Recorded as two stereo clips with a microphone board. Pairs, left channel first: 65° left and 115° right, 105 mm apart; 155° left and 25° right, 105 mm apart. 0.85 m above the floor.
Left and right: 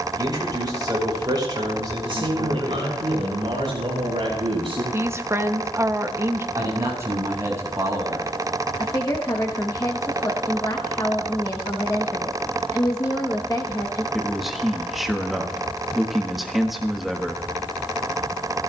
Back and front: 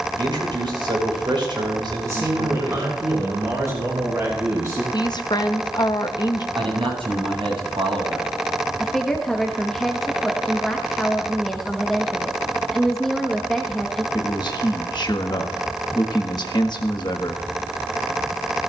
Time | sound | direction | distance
0.2 | a man speaking | 65° right | 5 m
2.0 | a man speaking | 85° right | 5 m
4.9 | a woman speaking | 170° right | 0.8 m
6.5 | a man speaking | 50° right | 7.5 m
8.8 | a woman speaking | 75° left | 1.0 m
14.1 | a man speaking | 160° left | 1.2 m